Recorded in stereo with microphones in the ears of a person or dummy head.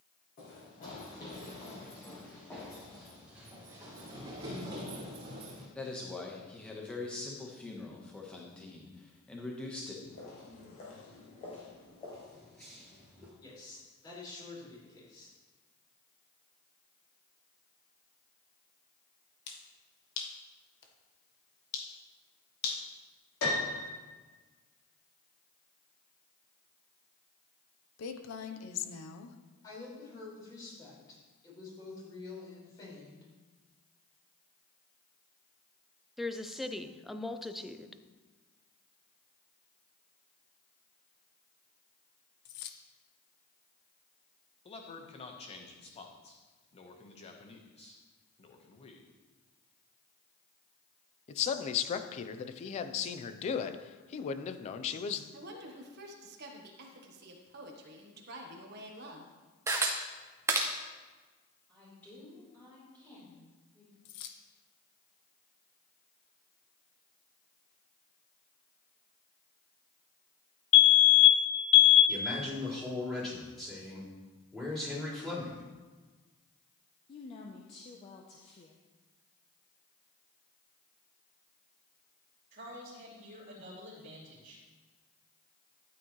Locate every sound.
0.4 s running footsteps: 45° left (ahead or behind), 4 m; by 5.7 s 40° right (ahead or behind), 4 m
5.8 s a man speaking: 5° left (ahead or behind), 1.3 m
10.1 s footsteps: 50° left (ahead or behind), 2.5 m; by 13.3 s 10° right (ahead or behind), 1.9 m
13.4 s a man speaking: 25° left (ahead or behind), 5 m
19.5 s a finger snap: 60° left (ahead or behind), 1.5 m
23.4 s a piano: 85° left, 4 m
28.0 s a woman speaking: 80° left, 1.0 m
29.6 s a woman speaking: 25° left (ahead or behind), 5 m
36.2 s a woman speaking: centre (ahead or behind), 0.6 m
42.5 s keys jangling: 40° left (ahead or behind), 0.6 m
44.6 s a man speaking: 30° left (ahead or behind), 1.3 m
51.3 s a man speaking: 35° left (ahead or behind), 0.7 m
55.3 s a woman speaking: 55° right (ahead or behind), 1.3 m
59.7 s a camera shutter: 10° right (ahead or behind), 0.7 m
61.7 s a woman speaking: 10° left (ahead or behind), 4 m
64.0 s keys jangling: 55° left (ahead or behind), 0.9 m
70.7 s a fire alarm: 35° left (ahead or behind), 1.6 m
72.1 s a man speaking: centre (ahead or behind), 4.5 m
77.1 s a woman speaking: 30° left (ahead or behind), 0.8 m
82.5 s a man speaking: 45° right (ahead or behind), 3 m